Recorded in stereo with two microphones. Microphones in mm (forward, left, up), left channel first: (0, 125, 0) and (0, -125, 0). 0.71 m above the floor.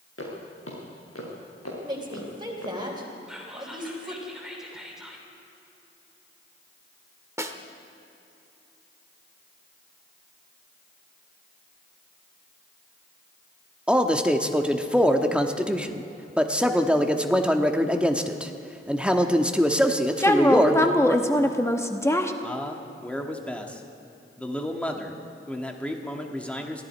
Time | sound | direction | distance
0.2 | footsteps | 60° left (ahead or behind) | 4.5 m
1.8 | a woman speaking | 20° right (ahead or behind) | 3.5 m
3.3 | whispering | centre (ahead or behind) | 3 m
7.4 | a snare drum | 10° right (ahead or behind) | 1.0 m
13.9 | a man speaking | 5° right (ahead or behind) | 1.0 m
20.2 | a woman speaking | 10° left (ahead or behind) | 1.1 m
22.4 | a man speaking | 5° left (ahead or behind) | 1.4 m